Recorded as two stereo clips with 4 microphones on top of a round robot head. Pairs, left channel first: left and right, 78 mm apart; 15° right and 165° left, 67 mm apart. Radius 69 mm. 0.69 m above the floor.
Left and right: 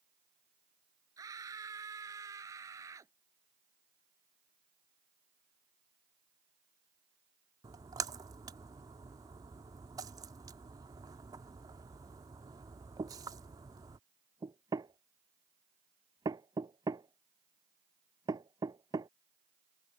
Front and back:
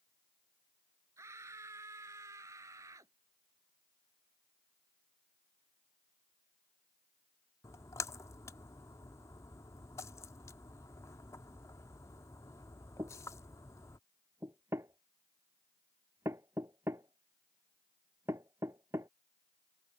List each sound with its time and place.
1.2 s a scream: 135° right; by 3.1 s 140° right
7.6 s a splash: 55° right
13.0 s knocking: 130° right